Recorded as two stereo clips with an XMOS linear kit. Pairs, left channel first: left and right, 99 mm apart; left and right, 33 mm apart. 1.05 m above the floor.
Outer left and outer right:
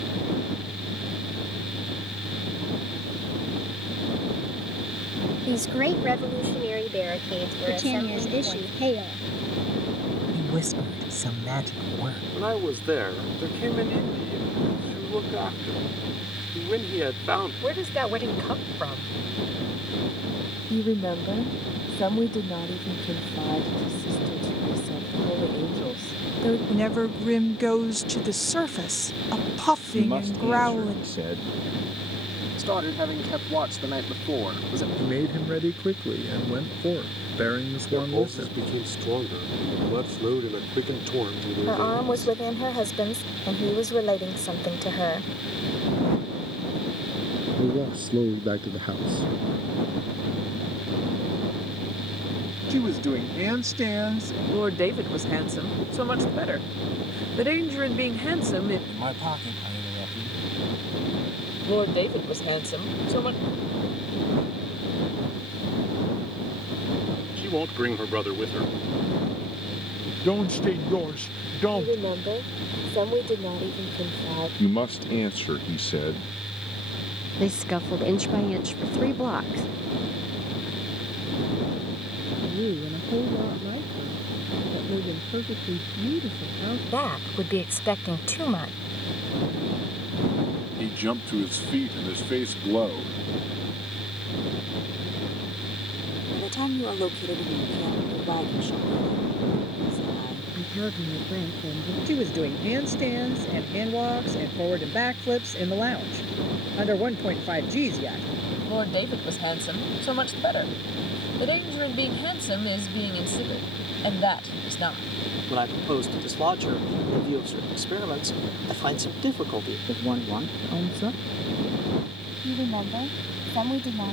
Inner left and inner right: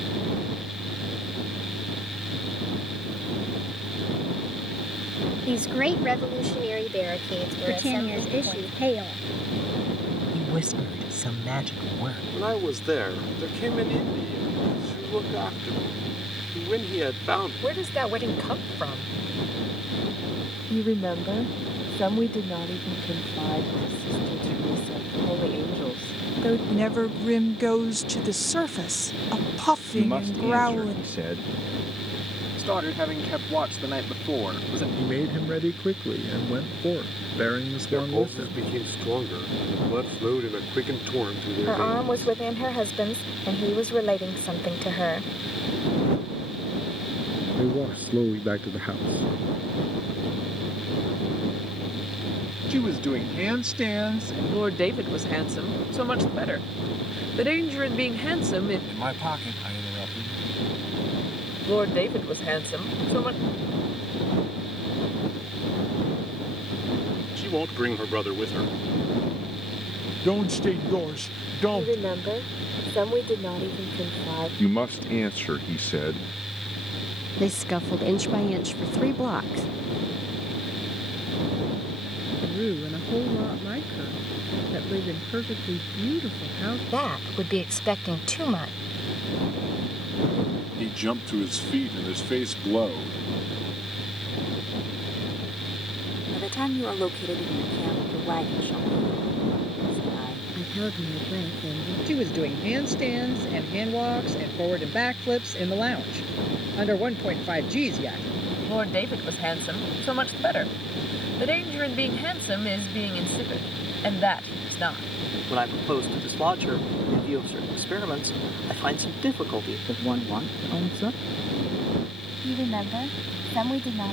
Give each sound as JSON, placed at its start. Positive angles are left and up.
{"t": 5.5, "sound": "a woman speaking", "side_deg": -45}
{"t": 7.7, "sound": "a woman speaking", "side_deg": -85}
{"t": 10.3, "sound": "a woman speaking", "side_deg": -30}
{"t": 12.3, "sound": "a man speaking", "side_deg": -20}
{"t": 17.6, "sound": "a woman speaking", "side_deg": -10}
{"t": 20.7, "sound": "a woman speaking", "side_deg": 45}
{"t": 26.7, "sound": "a woman speaking", "side_deg": 0}
{"t": 29.9, "sound": "a man speaking", "side_deg": -65}
{"t": 32.6, "sound": "a man speaking", "side_deg": -45}
{"t": 35.0, "sound": "a man speaking", "side_deg": -25}
{"t": 37.9, "sound": "a man speaking", "side_deg": -70}
{"t": 41.7, "sound": "a woman speaking", "side_deg": 40}
{"t": 47.6, "sound": "a man speaking", "side_deg": -55}
{"t": 52.7, "sound": "a woman speaking", "side_deg": -35}
{"t": 54.5, "sound": "a woman speaking", "side_deg": -25}
{"t": 58.9, "sound": "a man speaking", "side_deg": -70}
{"t": 61.7, "sound": "a woman speaking", "side_deg": 80}
{"t": 67.4, "sound": "a man speaking", "side_deg": -15}
{"t": 70.2, "sound": "a man speaking", "side_deg": 10}
{"t": 71.7, "sound": "a woman speaking", "side_deg": -80}
{"t": 74.6, "sound": "a man speaking", "side_deg": 70}
{"t": 77.4, "sound": "a woman speaking", "side_deg": -10}
{"t": 82.4, "sound": "a woman speaking", "side_deg": -85}
{"t": 86.9, "sound": "a woman speaking", "side_deg": 25}
{"t": 90.8, "sound": "a man speaking", "side_deg": -20}
{"t": 96.3, "sound": "a woman speaking", "side_deg": 75}
{"t": 100.5, "sound": "a woman speaking", "side_deg": -5}
{"t": 102.1, "sound": "a woman speaking", "side_deg": -25}
{"t": 108.7, "sound": "a woman speaking", "side_deg": 55}
{"t": 115.5, "sound": "a man speaking", "side_deg": -65}
{"t": 119.9, "sound": "a man speaking", "side_deg": -45}
{"t": 122.4, "sound": "a woman speaking", "side_deg": -65}